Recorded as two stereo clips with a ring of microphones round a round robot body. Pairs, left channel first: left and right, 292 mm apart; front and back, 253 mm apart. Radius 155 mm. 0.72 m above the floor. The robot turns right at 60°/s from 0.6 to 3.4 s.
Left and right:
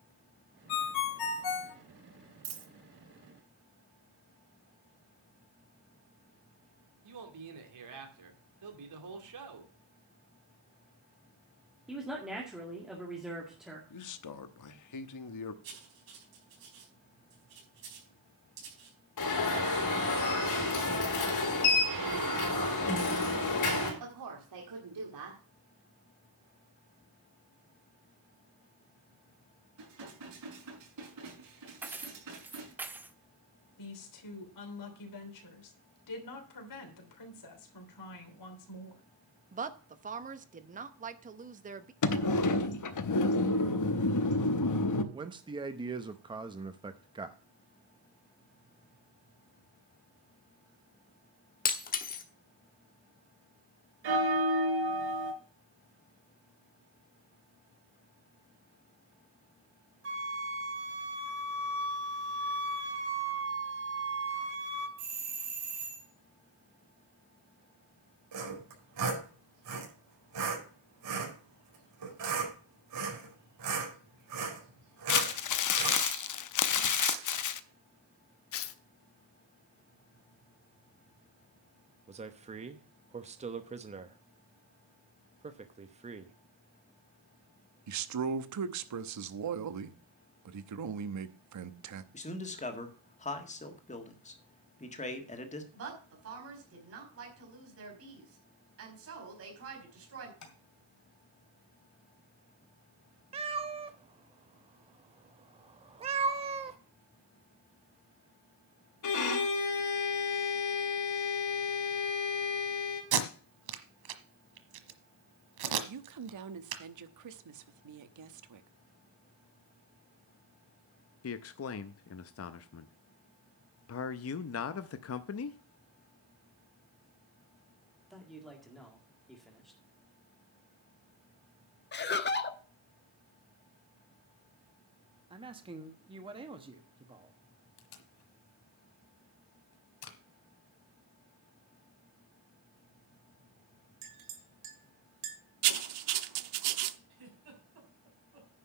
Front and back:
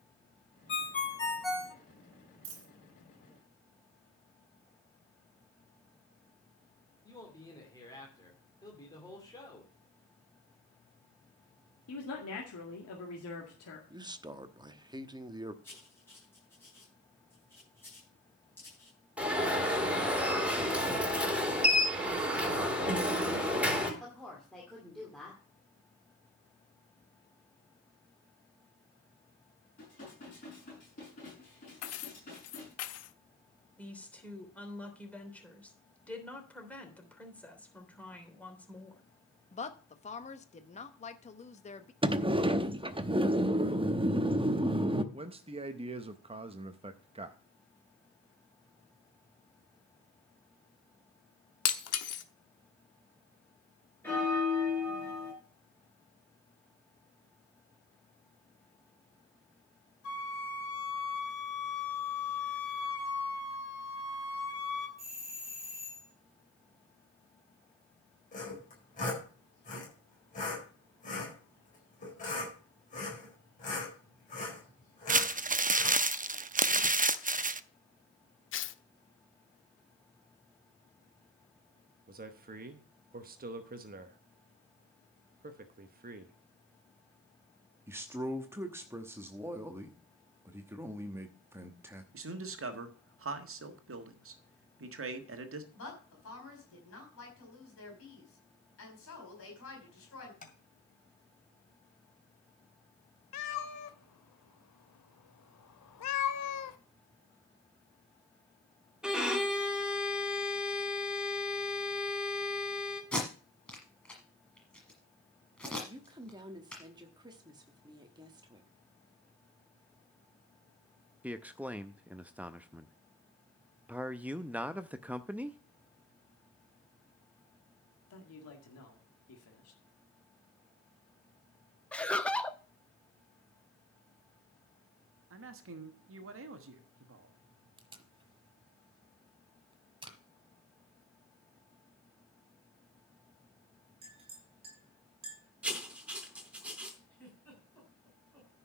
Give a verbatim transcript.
You won't be in it hereafter. He'll be the whole show. He was not naturally of a reserved Turk. You start by hating the... Of course, they couldn't do that. These two unlucky ventures did not prevent the princess from trying once more. But the farmers did not like to lose their be- Whence the ideas of cause and effect got. Was I free or still a prisoner? Perfectly free. He strove to express his loyalty, but he could only make fantastic. We soon discover high silk buildings, betrayed at a distance. But the farmers did not like to lose their bees, and so they tried to destroy them. Down and spend your Christmas with me at Guestwick, he exclaimed in astonishment. Are you not of the company? Thought you'd like to know, he finished. I'm asking you what ails you, Duval.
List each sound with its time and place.
0.7 s a ringtone: 45° left, 1.4 m; by 1.8 s 110° left, 1.4 m
2.4 s a dropped coin: 130° right, 2 m; by 2.7 s 115° right, 2 m
7.0 s a man speaking: 75° right, 2.5 m
11.9 s a man speaking: 5° right, 2 m
13.9 s a man speaking: 105° left, 1.1 m
15.6 s writing: 85° right, 5 m
19.2 s an alarm: 95° left, 4 m
24.0 s a woman speaking: 90° right, 2 m
29.8 s dishes clattering: 65° right, 6 m
31.8 s keys jangling: 5° right, 0.7 m
33.8 s a woman speaking: 85° left, 3 m
39.5 s a woman speaking: 45° right, 0.9 m
42.0 s a sliding door: 110° left, 0.8 m
45.1 s a man speaking: 145° right, 0.8 m
51.6 s breaking glass: 25° left, 1.0 m
54.0 s a bell: 85° right, 3 m
60.0 s a flute: 40° right, 1.9 m
65.0 s a doorbell: 110° right, 4.5 m
68.3 s sawing: 65° right, 4.5 m
75.1 s crumpling: 120° left, 0.6 m
78.5 s tearing paper: 45° left, 0.7 m
82.1 s a man speaking: 145° right, 0.9 m
87.9 s a man speaking: 100° right, 0.9 m
92.1 s a man speaking: 155° left, 1.5 m
95.7 s a woman speaking: 45° right, 4.5 m
100.4 s tapping: 60° left, 2 m
103.3 s a cat meowing: 20° right, 0.6 m
109.0 s a violin: 95° left, 2 m
113.1 s tape being pulled: 85° right, 1.3 m
115.9 s a woman speaking: 105° right, 1.0 m
121.2 s a man speaking: 95° left, 0.6 m
128.1 s a man speaking: straight ahead, 2.0 m
131.9 s laughter: 80° left, 0.8 m
135.3 s a man speaking: 160° right, 1.1 m
137.8 s tape being pulled: 110° left, 1.3 m
144.0 s a clink: 110° right, 2.5 m
145.6 s writing: 95° right, 0.6 m
147.1 s a giggle: 85° right, 4.5 m